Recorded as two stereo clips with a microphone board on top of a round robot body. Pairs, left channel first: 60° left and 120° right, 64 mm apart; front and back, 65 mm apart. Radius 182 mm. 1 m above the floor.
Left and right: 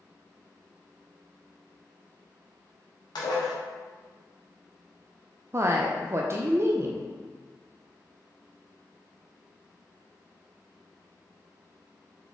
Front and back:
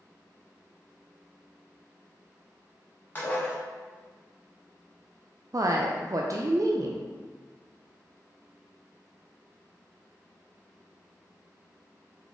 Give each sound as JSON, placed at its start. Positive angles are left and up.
{"t": 3.1, "sound": "dishes clattering", "azimuth_deg": 65, "distance_m": 0.8}
{"t": 5.5, "sound": "a woman speaking", "azimuth_deg": -160, "distance_m": 0.6}